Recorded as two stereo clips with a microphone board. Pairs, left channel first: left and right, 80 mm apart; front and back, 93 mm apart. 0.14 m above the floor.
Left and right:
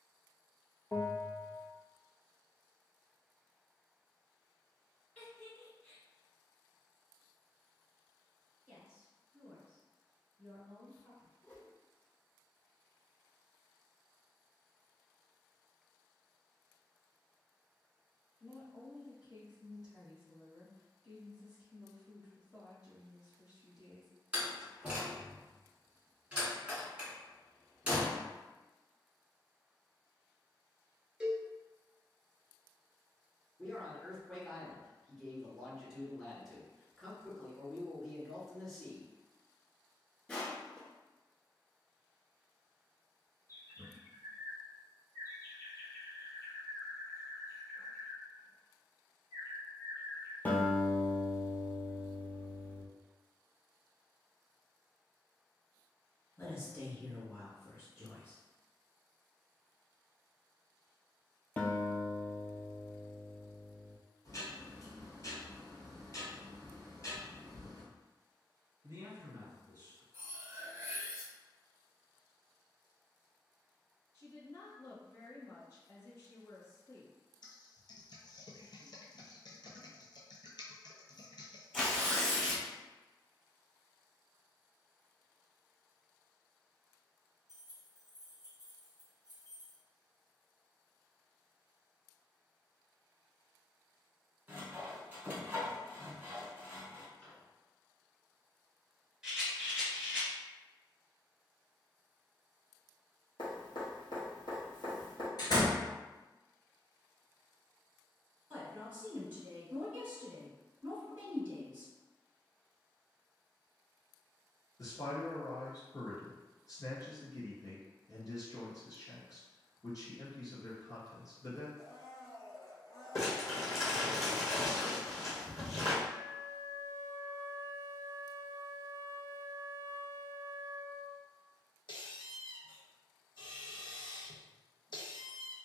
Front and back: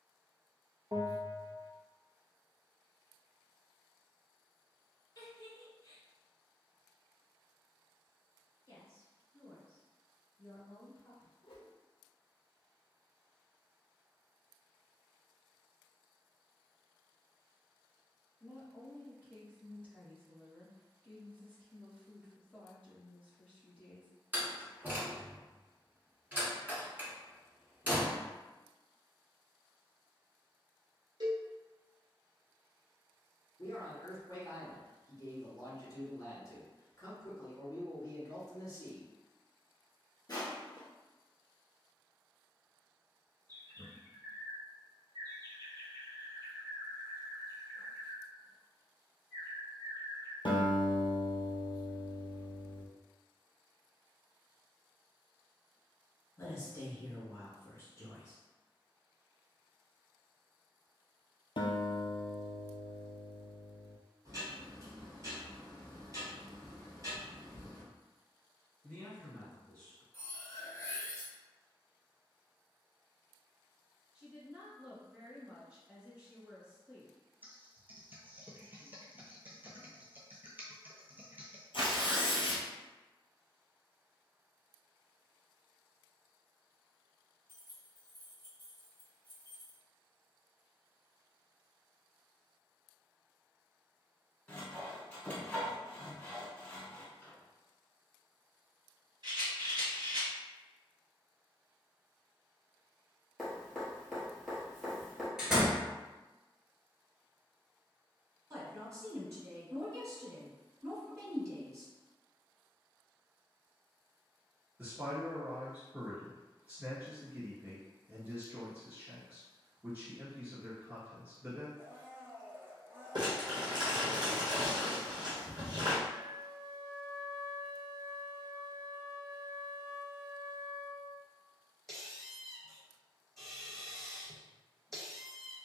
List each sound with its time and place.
0.9 s a bell: 145° left, 0.9 m
5.2 s a giggle: 25° left, 1.2 m
8.7 s a woman speaking: 45° left, 1.8 m
11.4 s a whoosh: 25° left, 0.9 m
18.4 s a woman speaking: 75° left, 1.9 m
24.3 s a door slam: 140° right, 1.2 m
31.2 s a cowbell: 165° right, 1.2 m
33.6 s a man speaking: 10° left, 1.9 m
40.3 s crushing: 25° left, 2.0 m
43.5 s a bird: 140° left, 1.3 m
50.5 s a guitar: 20° left, 0.9 m
56.4 s a man speaking: 45° left, 1.6 m
61.6 s a guitar: 20° left, 0.5 m
64.2 s ticking: 130° left, 1.4 m
68.8 s a man speaking: 75° right, 1.2 m
70.1 s cutlery clinking: 45° right, 0.8 m
74.1 s a woman speaking: 110° left, 1.4 m
77.4 s typing on a keyboard: 110° left, 0.7 m
81.7 s tearing paper: 5° left, 1.1 m
87.5 s keys jangling: 120° left, 1.6 m
94.5 s sawing: 55° right, 0.9 m
97.2 s a microwave: 55° left, 1.5 m
99.2 s a rattle: 170° right, 1.6 m
103.4 s dripping: 90° left, 1.4 m
105.4 s a door slam: 95° left, 2.0 m
108.5 s a woman speaking: 145° right, 1.3 m
114.8 s a man speaking: 115° left, 1.7 m
121.8 s a blender: 115° left, 0.7 m
123.2 s crumpling: 140° left, 1.4 m
126.1 s a flute: 140° right, 0.6 m
131.9 s a squeak: 85° left, 1.0 m